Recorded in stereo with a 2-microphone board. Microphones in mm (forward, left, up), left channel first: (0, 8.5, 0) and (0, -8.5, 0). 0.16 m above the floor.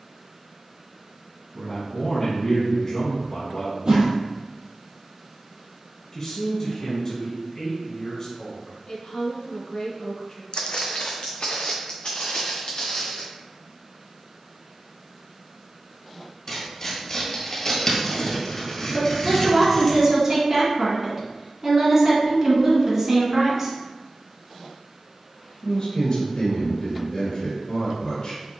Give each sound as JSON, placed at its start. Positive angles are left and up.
{"t": 1.6, "sound": "a man speaking", "side_deg": 25, "distance_m": 1.6}
{"t": 3.9, "sound": "a whoosh", "side_deg": -40, "distance_m": 1.4}
{"t": 6.1, "sound": "a man speaking", "side_deg": 30, "distance_m": 1.2}
{"t": 8.9, "sound": "a woman speaking", "side_deg": 45, "distance_m": 1.5}
{"t": 10.5, "sound": "footsteps", "side_deg": 70, "distance_m": 0.7}
{"t": 16.5, "sound": "tearing paper", "side_deg": 30, "distance_m": 1.7}
{"t": 18.9, "sound": "a woman speaking", "side_deg": -25, "distance_m": 1.9}
{"t": 25.6, "sound": "a man speaking", "side_deg": 55, "distance_m": 2.0}